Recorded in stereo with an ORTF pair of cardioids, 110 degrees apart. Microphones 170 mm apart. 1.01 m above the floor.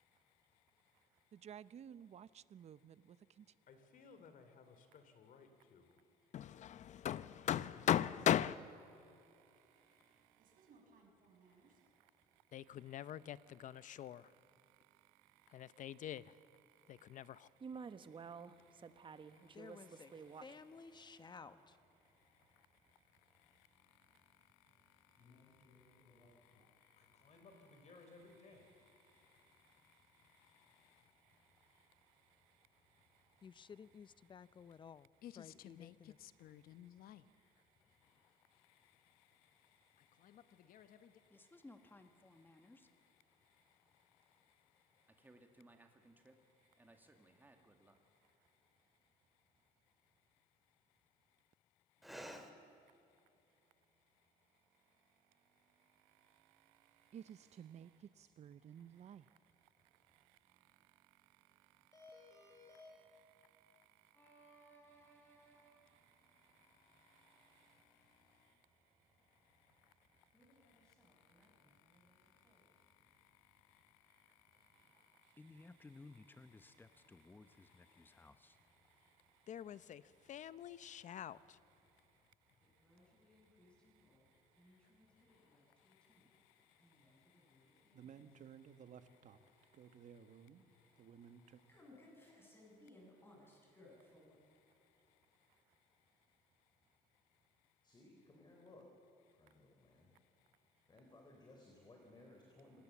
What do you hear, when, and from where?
1.3 s a woman speaking: 45° right, 0.6 m
3.7 s a man speaking: 60° left, 3 m
6.3 s hammering: 50° left, 0.6 m
10.4 s a woman speaking: 60° right, 6.5 m
12.5 s a man speaking: 55° left, 0.7 m
17.6 s a woman speaking: 35° right, 1.2 m
19.5 s a woman speaking: 30° left, 1.3 m
25.2 s a man speaking: 50° left, 7.5 m
27.0 s a man speaking: 45° left, 5 m
33.4 s a woman speaking: 30° left, 0.5 m
35.2 s a woman speaking: 70° left, 0.9 m
40.0 s a man speaking: 60° left, 1.2 m
41.3 s a woman speaking: 15° left, 1.8 m
45.1 s a man speaking: 10° right, 2 m
52.0 s breathing: straight ahead, 2.5 m
57.1 s a woman speaking: 45° right, 0.6 m
61.9 s a doorbell: 20° left, 5.5 m
64.1 s a violin: 15° left, 5 m
70.3 s a woman speaking: 5° left, 5.5 m
75.4 s a man speaking: 15° left, 0.8 m
79.5 s a woman speaking: 50° left, 0.7 m
82.6 s a woman speaking: 5° left, 10 m
87.9 s a man speaking: 50° right, 1.4 m
91.7 s a woman speaking: 15° left, 9.5 m
97.8 s a man speaking: 25° left, 4 m